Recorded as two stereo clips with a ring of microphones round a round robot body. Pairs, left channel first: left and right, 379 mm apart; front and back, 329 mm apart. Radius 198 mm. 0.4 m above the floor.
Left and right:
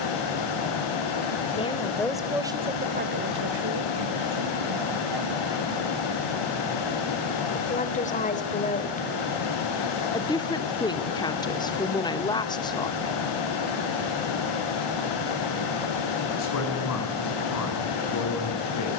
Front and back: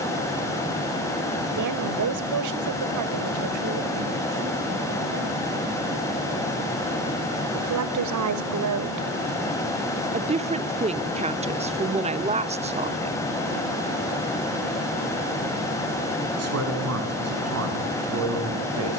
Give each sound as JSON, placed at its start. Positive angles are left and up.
{"t": 1.6, "sound": "a woman speaking", "azimuth_deg": 160, "distance_m": 2.5}
{"t": 7.5, "sound": "a woman speaking", "azimuth_deg": 160, "distance_m": 2.5}
{"t": 10.1, "sound": "a woman speaking", "azimuth_deg": 150, "distance_m": 1.1}
{"t": 16.4, "sound": "a man speaking", "azimuth_deg": 140, "distance_m": 6.0}